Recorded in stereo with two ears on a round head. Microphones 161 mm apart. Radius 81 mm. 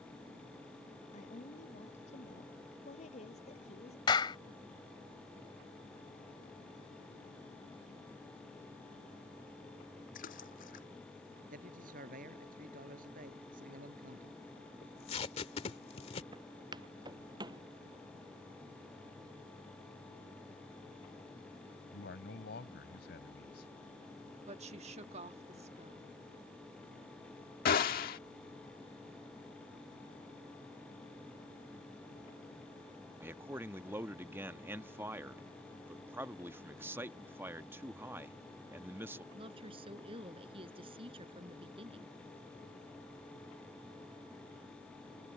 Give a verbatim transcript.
I only wanted to know what it is that he was eating. Deputy surveyor at three dollars a day. Say hello to him. You are no longer his enemies. But she shook off the spear. I accordingly loaded again and fired, but probably from excitement fired too high, and the missile loved her so ill that he has deceived her from the beginning.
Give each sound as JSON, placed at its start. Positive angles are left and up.
{"t": 1.1, "sound": "a woman speaking", "side_deg": 45}
{"t": 4.1, "sound": "a clap", "side_deg": 25}
{"t": 10.2, "sound": "a splash", "side_deg": 50}
{"t": 11.5, "sound": "a man speaking", "side_deg": -50}
{"t": 14.8, "sound": "tape being pulled", "side_deg": 35}
{"t": 16.3, "sound": "footsteps", "side_deg": -25}
{"t": 21.9, "sound": "a man speaking", "side_deg": 65}
{"t": 24.5, "sound": "a woman speaking", "side_deg": -35}
{"t": 27.6, "sound": "a gunshot", "side_deg": 55}
{"t": 33.2, "sound": "a man speaking", "side_deg": -10}
{"t": 39.3, "sound": "a woman speaking", "side_deg": -30}